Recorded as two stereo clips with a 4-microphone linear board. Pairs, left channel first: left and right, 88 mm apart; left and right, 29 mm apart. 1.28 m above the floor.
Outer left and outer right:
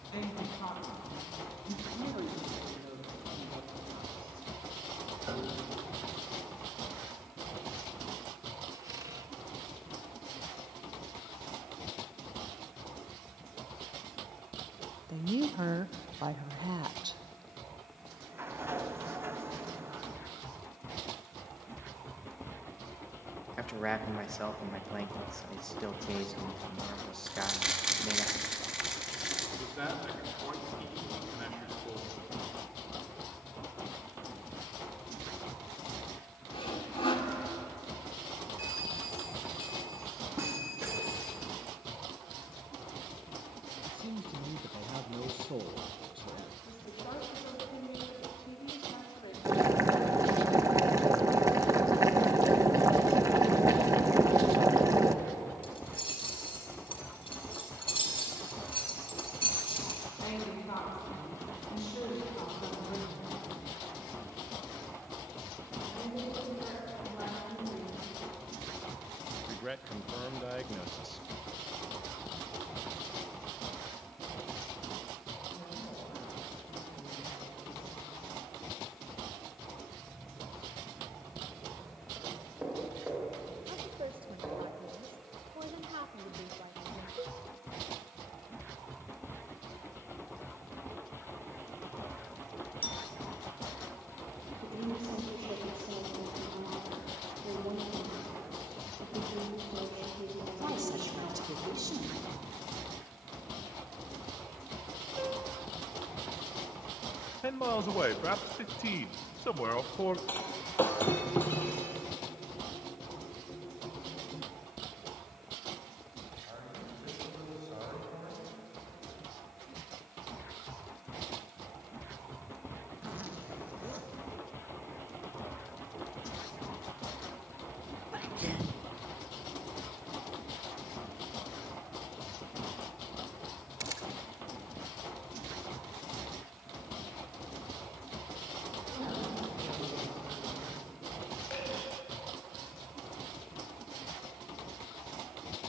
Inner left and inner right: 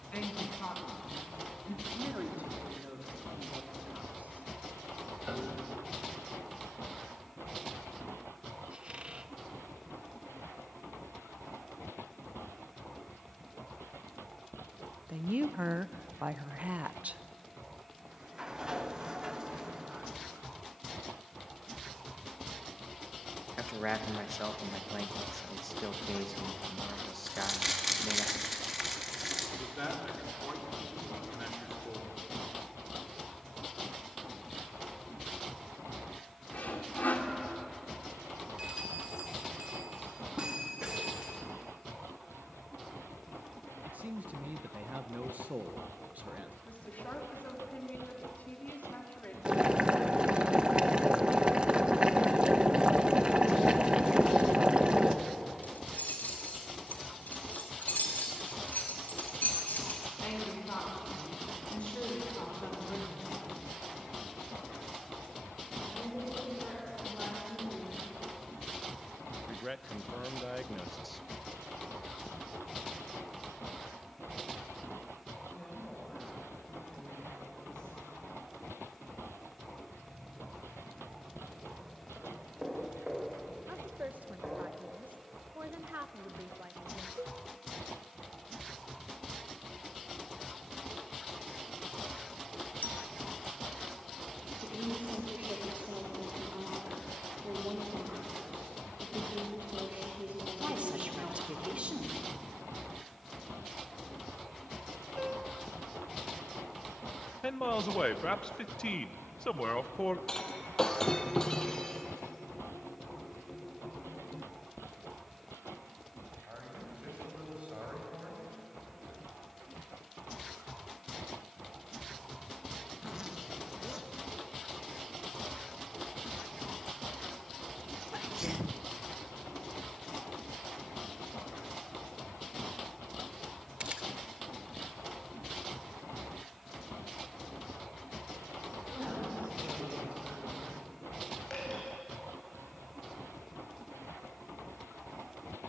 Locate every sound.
0.1 s a woman speaking: 60° left (ahead or behind), 2 m
1.9 s a woman speaking: 85° right, 2.5 m
5.3 s a piano: 45° right (ahead or behind), 2.5 m
8.7 s a squeak: 40° right (ahead or behind), 0.7 m
15.1 s a woman speaking: 55° right (ahead or behind), 0.7 m
17.9 s a sliding door: 25° right (ahead or behind), 0.6 m
23.6 s a man speaking: 5° left (ahead or behind), 1.6 m
27.3 s crumpling: 5° right (ahead or behind), 2.5 m
29.6 s a man speaking: 10° right (ahead or behind), 3.5 m
36.5 s sawing: 80° left, 2.5 m
38.6 s a bell: 30° right (ahead or behind), 3 m
43.9 s a man speaking: 70° right (ahead or behind), 0.7 m
46.6 s a woman speaking: 85° left, 3.5 m
49.5 s boiling: 35° right (ahead or behind), 1.1 m
55.6 s keys jangling: 85° left, 5.5 m
60.2 s a woman speaking: 45° left (ahead or behind), 4.5 m
65.9 s a woman speaking: 15° right (ahead or behind), 5.5 m
69.5 s a man speaking: centre (ahead or behind), 0.6 m
75.5 s a woman speaking: 30° left (ahead or behind), 7 m
80.0 s footsteps: 35° right (ahead or behind), 6 m; by 84.7 s 10° right (ahead or behind), 9.5 m
83.7 s a woman speaking: 80° right, 1.1 m
87.2 s a cowbell: 40° right (ahead or behind), 1.1 m
92.8 s a clink: 80° left, 1.2 m
94.6 s a woman speaking: 80° right, 2.5 m
100.6 s a woman speaking: 45° right (ahead or behind), 3 m
105.2 s a piano: 20° right (ahead or behind), 1.3 m
107.4 s a man speaking: 25° left (ahead or behind), 0.9 m
110.3 s breaking glass: 20° left (ahead or behind), 1.8 m
116.4 s a man speaking: 50° right (ahead or behind), 6 m
122.9 s a zipper: 20° right (ahead or behind), 1.9 m
128.1 s a sneeze: 20° right (ahead or behind), 0.7 m
133.8 s a camera shutter: 40° right (ahead or behind), 1.5 m
138.9 s a woman speaking: 60° right (ahead or behind), 5 m
141.5 s dripping: 20° left (ahead or behind), 9 m